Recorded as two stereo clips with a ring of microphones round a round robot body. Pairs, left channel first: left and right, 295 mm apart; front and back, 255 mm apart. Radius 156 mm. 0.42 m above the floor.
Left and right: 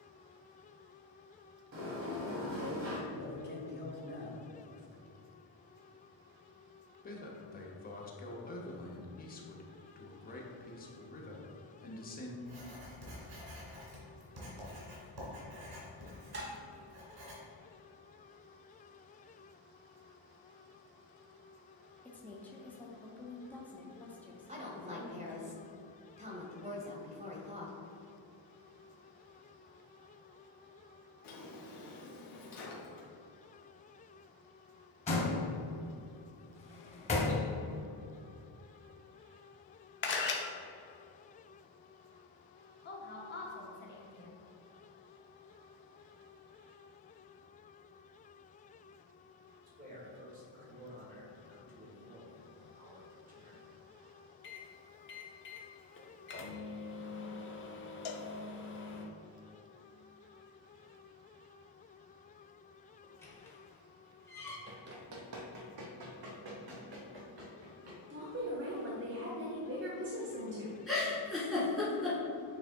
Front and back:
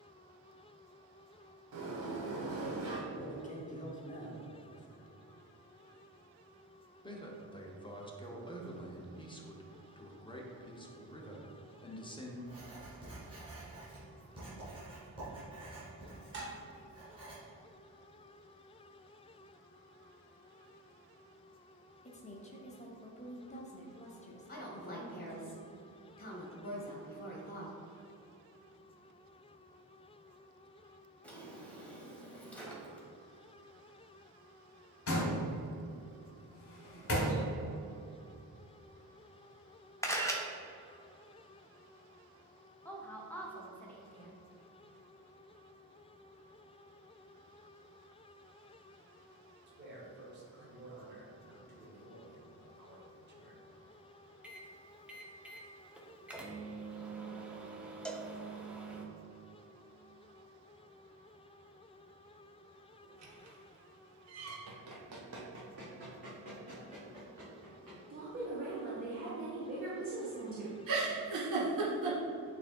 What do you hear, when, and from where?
1.7 s a sliding door: 140° right, 1.7 m
3.1 s a man speaking: 50° left, 1.3 m
7.0 s a man speaking: 60° left, 1.0 m
12.5 s writing: 105° right, 2 m
16.3 s dishes clattering: 140° right, 1.1 m
22.1 s a woman speaking: 10° left, 0.8 m
24.5 s a woman speaking: 30° right, 1.2 m
31.2 s a drawer: 85° left, 1.7 m
35.1 s a door slam: 25° left, 1.4 m
40.0 s a camera shutter: 75° left, 1.0 m
42.9 s a woman speaking: 80° left, 1.3 m
49.7 s a man speaking: 145° right, 1.7 m
54.4 s a microwave: 95° left, 0.9 m
58.0 s a cowbell: 85° left, 0.6 m
63.0 s a squeak: 170° left, 1.2 m
64.7 s running footsteps: 160° right, 0.9 m; by 68.0 s 100° right, 3 m
68.1 s a woman speaking: 130° right, 1.2 m
70.9 s a giggle: straight behind, 2.0 m